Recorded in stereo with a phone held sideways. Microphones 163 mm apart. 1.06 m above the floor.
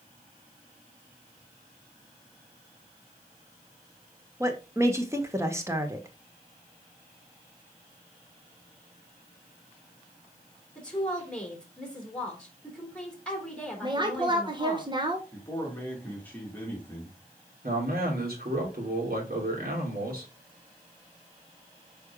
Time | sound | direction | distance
4.4 | a woman speaking | 15° right (ahead or behind) | 1.1 m
10.8 | a woman speaking | 5° left (ahead or behind) | 3 m
13.8 | a woman speaking | 30° right (ahead or behind) | 1.0 m
15.3 | a man speaking | 10° left (ahead or behind) | 2.0 m
17.6 | a man speaking | 80° right | 3 m